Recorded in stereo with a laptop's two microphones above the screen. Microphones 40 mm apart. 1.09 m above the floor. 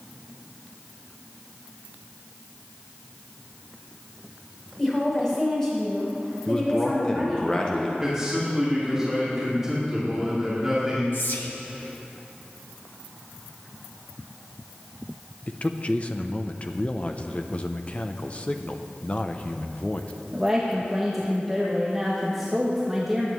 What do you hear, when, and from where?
4.8 s a woman speaking: 15° left (ahead or behind), 4 m
6.5 s a man speaking: 20° left (ahead or behind), 0.9 m
8.0 s a man speaking: 10° right (ahead or behind), 2.5 m
11.1 s whispering: 60° left (ahead or behind), 1.3 m
15.5 s a man speaking: 35° left (ahead or behind), 0.6 m
20.3 s a woman speaking: 5° right (ahead or behind), 1.1 m